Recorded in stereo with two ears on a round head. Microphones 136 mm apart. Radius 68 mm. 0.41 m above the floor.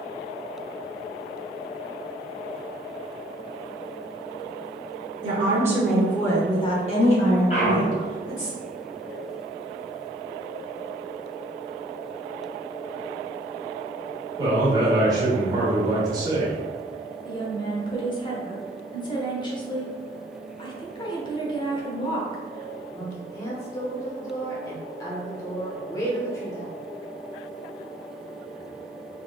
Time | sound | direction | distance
5.2 | a woman speaking | 35° right (ahead or behind) | 0.9 m
7.5 | a clunk | 45° left (ahead or behind) | 1.8 m
14.4 | a man speaking | 25° right (ahead or behind) | 1.5 m
17.2 | a woman speaking | 30° left (ahead or behind) | 1.0 m
22.9 | a woman speaking | 20° left (ahead or behind) | 0.8 m